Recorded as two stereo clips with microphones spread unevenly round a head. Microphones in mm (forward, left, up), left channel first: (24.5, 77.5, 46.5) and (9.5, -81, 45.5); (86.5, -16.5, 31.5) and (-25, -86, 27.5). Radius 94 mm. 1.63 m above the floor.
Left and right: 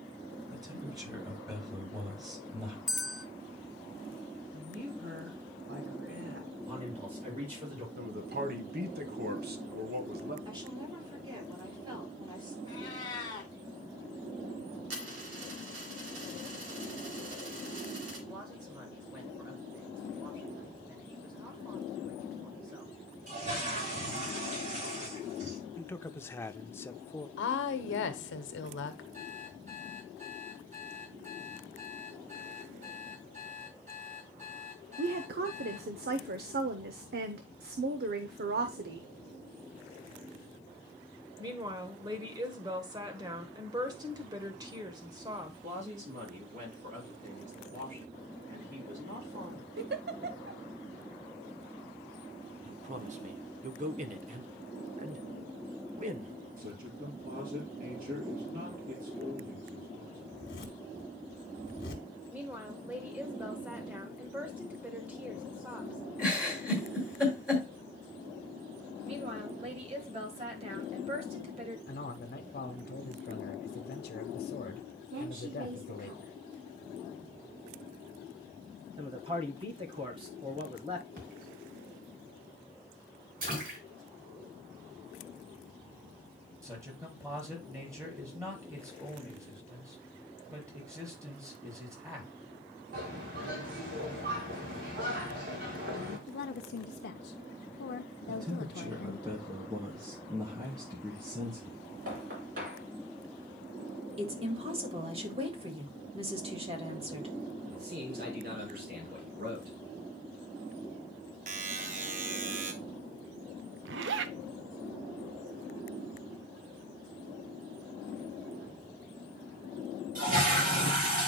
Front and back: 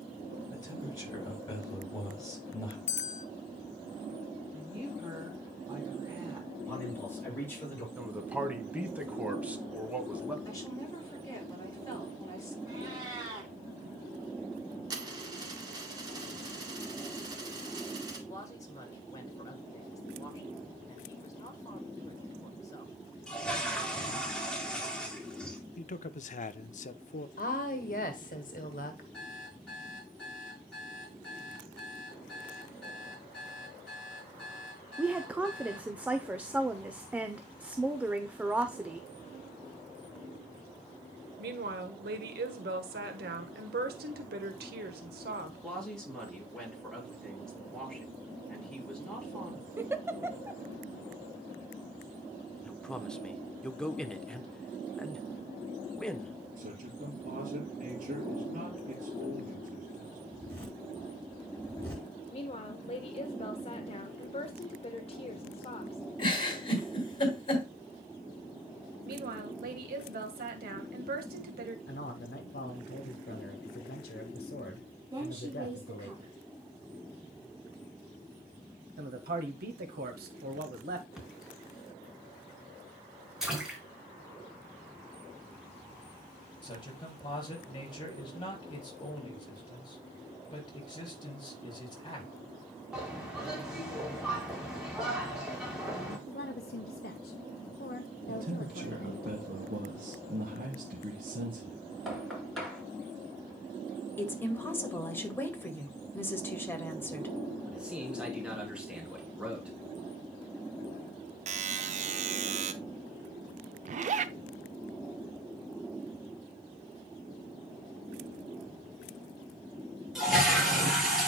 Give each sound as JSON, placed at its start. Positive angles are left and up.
{"t": 0.5, "sound": "a man speaking", "azimuth_deg": -30, "distance_m": 6.0}
{"t": 2.9, "sound": "a bell", "azimuth_deg": -5, "distance_m": 0.6}
{"t": 4.5, "sound": "a woman speaking", "azimuth_deg": -80, "distance_m": 2.5}
{"t": 6.7, "sound": "a man speaking", "azimuth_deg": -40, "distance_m": 6.0}
{"t": 8.0, "sound": "a man speaking", "azimuth_deg": -70, "distance_m": 1.6}
{"t": 10.4, "sound": "a woman speaking", "azimuth_deg": -30, "distance_m": 4.5}
{"t": 12.7, "sound": "a cat meowing", "azimuth_deg": 145, "distance_m": 2.0}
{"t": 14.9, "sound": "a dropped coin", "azimuth_deg": -90, "distance_m": 2.0}
{"t": 18.3, "sound": "a woman speaking", "azimuth_deg": -30, "distance_m": 5.0}
{"t": 23.3, "sound": "a toilet flushing", "azimuth_deg": -50, "distance_m": 2.5}
{"t": 25.8, "sound": "a man speaking", "azimuth_deg": 10, "distance_m": 0.6}
{"t": 27.4, "sound": "a woman speaking", "azimuth_deg": 80, "distance_m": 1.0}
{"t": 29.1, "sound": "an alarm clock", "azimuth_deg": -50, "distance_m": 6.0}
{"t": 35.0, "sound": "a woman speaking", "azimuth_deg": -70, "distance_m": 0.7}
{"t": 41.4, "sound": "a woman speaking", "azimuth_deg": -165, "distance_m": 1.2}
{"t": 45.6, "sound": "a woman speaking", "azimuth_deg": -50, "distance_m": 5.0}
{"t": 49.8, "sound": "a giggle", "azimuth_deg": -75, "distance_m": 0.9}
{"t": 52.6, "sound": "a man speaking", "azimuth_deg": -50, "distance_m": 0.9}
{"t": 56.6, "sound": "a man speaking", "azimuth_deg": -135, "distance_m": 2.5}
{"t": 60.3, "sound": "a zipper", "azimuth_deg": 110, "distance_m": 2.0}
{"t": 62.3, "sound": "a woman speaking", "azimuth_deg": -15, "distance_m": 0.7}
{"t": 66.2, "sound": "a giggle", "azimuth_deg": -10, "distance_m": 2.5}
{"t": 69.0, "sound": "a woman speaking", "azimuth_deg": -150, "distance_m": 1.6}
{"t": 71.9, "sound": "a man speaking", "azimuth_deg": 55, "distance_m": 0.9}
{"t": 75.1, "sound": "a woman speaking", "azimuth_deg": -85, "distance_m": 2.0}
{"t": 79.0, "sound": "a man speaking", "azimuth_deg": -155, "distance_m": 1.1}
{"t": 81.2, "sound": "a splash", "azimuth_deg": -60, "distance_m": 4.0}
{"t": 86.6, "sound": "a man speaking", "azimuth_deg": -25, "distance_m": 4.0}
{"t": 92.9, "sound": "a bird", "azimuth_deg": -65, "distance_m": 3.5}
{"t": 96.3, "sound": "a woman speaking", "azimuth_deg": 60, "distance_m": 0.6}
{"t": 98.3, "sound": "a man speaking", "azimuth_deg": -165, "distance_m": 1.5}
{"t": 102.1, "sound": "knocking", "azimuth_deg": -55, "distance_m": 4.5}
{"t": 104.2, "sound": "a woman speaking", "azimuth_deg": -40, "distance_m": 1.9}
{"t": 107.7, "sound": "a man speaking", "azimuth_deg": -65, "distance_m": 3.0}
{"t": 111.5, "sound": "a buzzer", "azimuth_deg": -135, "distance_m": 0.6}
{"t": 113.8, "sound": "a zipper", "azimuth_deg": -115, "distance_m": 0.5}
{"t": 120.2, "sound": "a toilet flushing", "azimuth_deg": -60, "distance_m": 4.0}